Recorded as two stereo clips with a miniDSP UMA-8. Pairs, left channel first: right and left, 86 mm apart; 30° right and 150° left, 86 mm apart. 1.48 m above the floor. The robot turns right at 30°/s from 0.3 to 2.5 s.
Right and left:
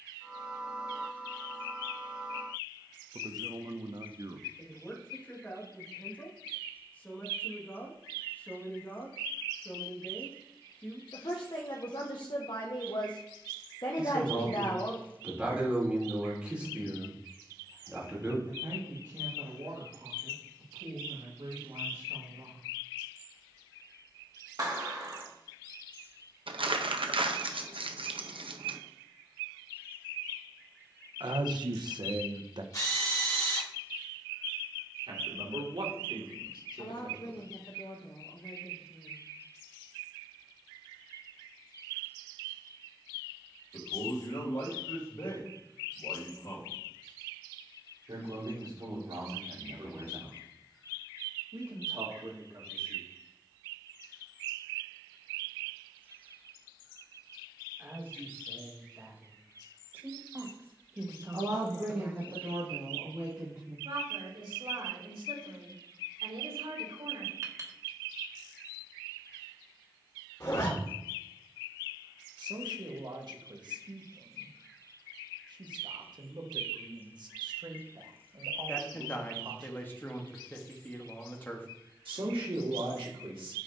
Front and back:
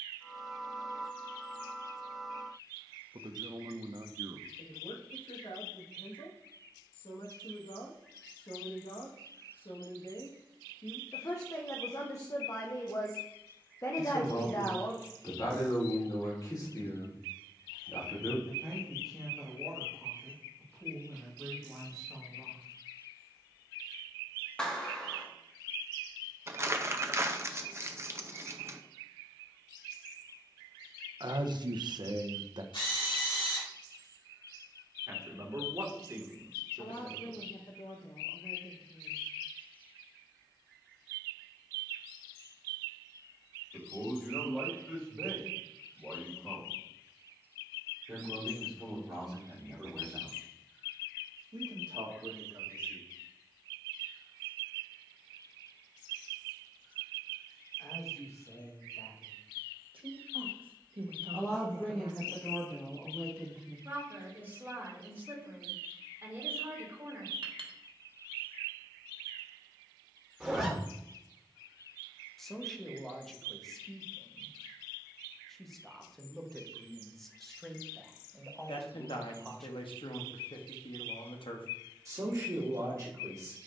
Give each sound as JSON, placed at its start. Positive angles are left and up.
{"t": 3.1, "sound": "a man speaking", "azimuth_deg": 120, "distance_m": 0.8}
{"t": 4.6, "sound": "a woman speaking", "azimuth_deg": -20, "distance_m": 1.7}
{"t": 11.1, "sound": "a woman speaking", "azimuth_deg": -75, "distance_m": 0.8}
{"t": 14.0, "sound": "a man speaking", "azimuth_deg": 15, "distance_m": 3.0}
{"t": 18.4, "sound": "a man speaking", "azimuth_deg": 55, "distance_m": 1.7}
{"t": 24.6, "sound": "a clap", "azimuth_deg": 50, "distance_m": 1.9}
{"t": 26.5, "sound": "crumpling", "azimuth_deg": 90, "distance_m": 0.7}
{"t": 31.2, "sound": "a man speaking", "azimuth_deg": 120, "distance_m": 0.8}
{"t": 32.7, "sound": "a drill", "azimuth_deg": -50, "distance_m": 2.0}
{"t": 35.1, "sound": "a man speaking", "azimuth_deg": 95, "distance_m": 2.0}
{"t": 36.8, "sound": "a woman speaking", "azimuth_deg": -60, "distance_m": 0.8}
{"t": 43.7, "sound": "a man speaking", "azimuth_deg": -110, "distance_m": 2.5}
{"t": 48.1, "sound": "a man speaking", "azimuth_deg": 60, "distance_m": 3.5}
{"t": 51.5, "sound": "a man speaking", "azimuth_deg": 110, "distance_m": 1.2}
{"t": 57.8, "sound": "a man speaking", "azimuth_deg": 20, "distance_m": 1.5}
{"t": 59.9, "sound": "a woman speaking", "azimuth_deg": 155, "distance_m": 1.4}
{"t": 61.3, "sound": "a woman speaking", "azimuth_deg": 35, "distance_m": 2.5}
{"t": 63.9, "sound": "a woman speaking", "azimuth_deg": 85, "distance_m": 2.5}
{"t": 67.4, "sound": "a clink", "azimuth_deg": 140, "distance_m": 1.1}
{"t": 70.4, "sound": "a zipper", "azimuth_deg": -125, "distance_m": 2.5}
{"t": 72.4, "sound": "a man speaking", "azimuth_deg": 55, "distance_m": 1.2}
{"t": 78.7, "sound": "a man speaking", "azimuth_deg": -25, "distance_m": 1.1}
{"t": 82.0, "sound": "a man speaking", "azimuth_deg": 100, "distance_m": 1.7}